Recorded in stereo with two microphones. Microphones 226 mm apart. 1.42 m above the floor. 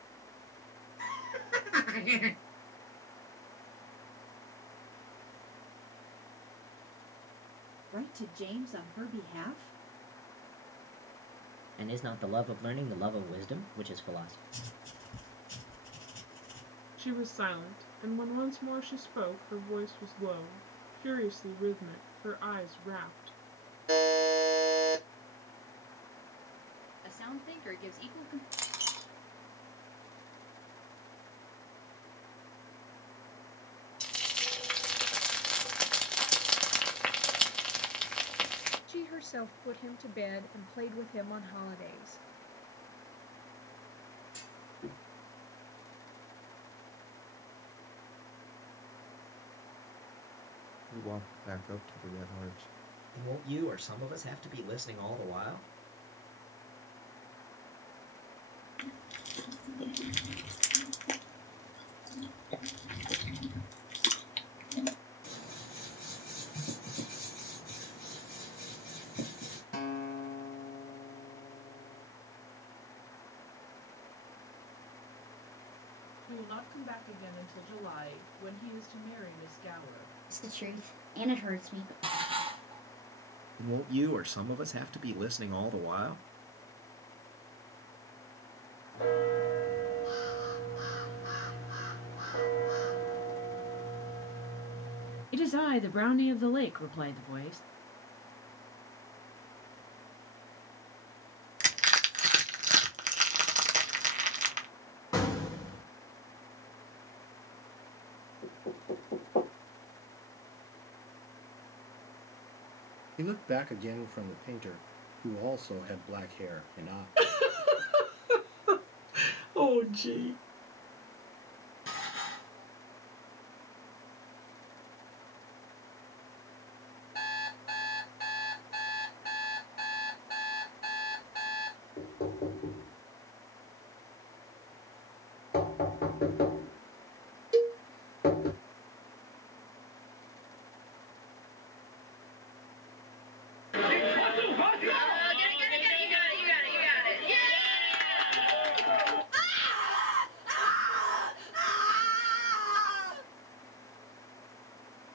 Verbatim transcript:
Write to James on her behalf? And is not the love of learning the love of wisdom, which is philosophy? She was silent, and when once more she spoke, her voice was low, curiously rhythmic, her eyes rapt. A sound thinker gives equal... Com- She herself put him to bed and played with him on holidays. We walked back up to the Red Arch. And won't you or some of us have to be listening all the while? He will not come back again until July, when he is to marry Miss Gower. It's the truth, and it hurts me. And won't you or some of us have to be listening all the while? It is I, the brownie of the lake, replied the voice. He looked back again from the painter, who also had black hair and eyes. Oh, gee.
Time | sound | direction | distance
1.0 | laughter | 55° left (ahead or behind) | 1.3 m
7.9 | a woman speaking | 60° right (ahead or behind) | 0.9 m
11.8 | a man speaking | 65° right (ahead or behind) | 0.7 m
14.5 | writing | 55° left (ahead or behind) | 2 m
17.0 | a woman speaking | 80° right | 0.6 m
23.9 | a buzzer | 65° right (ahead or behind) | 0.9 m
27.0 | a woman speaking | 60° left (ahead or behind) | 1.0 m
28.5 | a clink | 10° right (ahead or behind) | 0.5 m
34.0 | frying | 5° left (ahead or behind) | 0.6 m
38.9 | a woman speaking | 50° left (ahead or behind) | 0.5 m
44.3 | a clunk | 55° left (ahead or behind) | 2 m
50.9 | a man speaking | centre (ahead or behind) | 0.8 m
53.1 | a man speaking | 55° right (ahead or behind) | 1.1 m
58.8 | crushing | 35° left (ahead or behind) | 0.6 m
65.2 | scissors | 40° left (ahead or behind) | 1.9 m
69.7 | a guitar | 45° left (ahead or behind) | 1.8 m
76.3 | a woman speaking | 75° left (ahead or behind) | 1.6 m
80.3 | a woman speaking | 35° right (ahead or behind) | 1.0 m
82.0 | dishes clattering | 25° right (ahead or behind) | 0.7 m
83.6 | a man speaking | 80° right | 0.6 m
88.9 | a bell | 60° left (ahead or behind) | 1.9 m
95.3 | a woman speaking | 70° left (ahead or behind) | 0.7 m
101.6 | crushing | 35° right (ahead or behind) | 0.6 m
105.1 | an explosion | 15° left (ahead or behind) | 1.1 m
108.4 | knocking | 55° left (ahead or behind) | 2.0 m
113.2 | a man speaking | 45° right (ahead or behind) | 0.7 m
117.2 | a giggle | 25° right (ahead or behind) | 1.2 m
121.9 | dishes clattering | 65° left (ahead or behind) | 0.9 m
127.2 | an alarm clock | 45° left (ahead or behind) | 1.5 m
132.0 | knocking | 45° left (ahead or behind) | 0.7 m
137.5 | a cowbell | 20° right (ahead or behind) | 0.9 m
143.7 | a shout | 60° left (ahead or behind) | 1.6 m
149.3 | a scream | 55° right (ahead or behind) | 0.7 m